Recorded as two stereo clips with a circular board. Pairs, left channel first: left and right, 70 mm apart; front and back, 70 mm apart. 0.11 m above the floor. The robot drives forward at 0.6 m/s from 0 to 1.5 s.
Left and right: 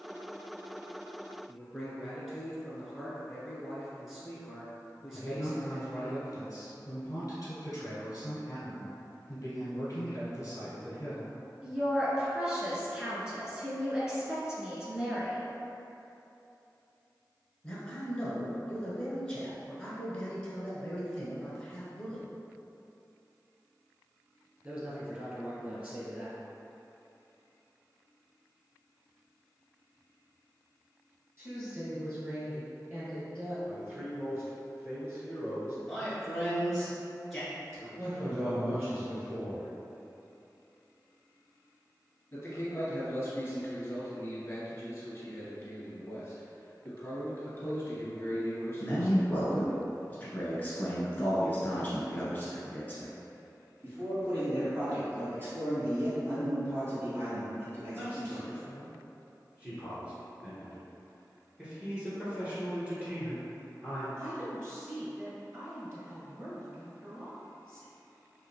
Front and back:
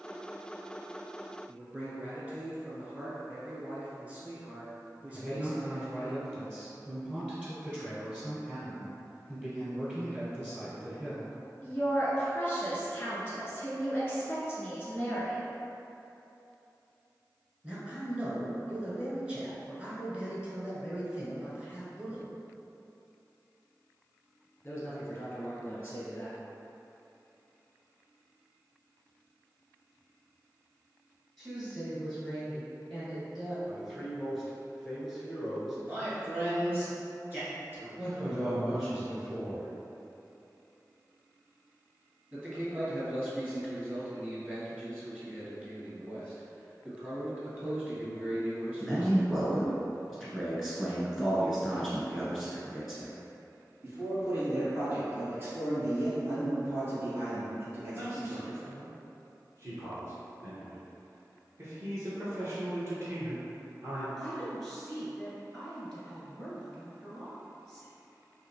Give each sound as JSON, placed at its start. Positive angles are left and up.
{"t": 1.5, "sound": "a man speaking", "azimuth_deg": -165, "distance_m": 1.3}
{"t": 5.1, "sound": "a man speaking", "azimuth_deg": 120, "distance_m": 1.8}
{"t": 11.6, "sound": "a woman speaking", "azimuth_deg": -40, "distance_m": 1.4}
{"t": 17.6, "sound": "a man speaking", "azimuth_deg": 145, "distance_m": 1.1}
{"t": 24.6, "sound": "a man speaking", "azimuth_deg": -45, "distance_m": 1.4}
{"t": 31.4, "sound": "a woman speaking", "azimuth_deg": -80, "distance_m": 1.3}
{"t": 33.6, "sound": "a man speaking", "azimuth_deg": -90, "distance_m": 1.3}
{"t": 35.9, "sound": "a man speaking", "azimuth_deg": 180, "distance_m": 1.8}
{"t": 38.0, "sound": "a man speaking", "azimuth_deg": -95, "distance_m": 1.6}
{"t": 42.3, "sound": "a man speaking", "azimuth_deg": 125, "distance_m": 1.6}
{"t": 48.8, "sound": "a man speaking", "azimuth_deg": 95, "distance_m": 1.3}
{"t": 53.8, "sound": "a man speaking", "azimuth_deg": -135, "distance_m": 1.9}
{"t": 57.9, "sound": "a man speaking", "azimuth_deg": -155, "distance_m": 1.8}
{"t": 64.2, "sound": "a woman speaking", "azimuth_deg": -75, "distance_m": 1.3}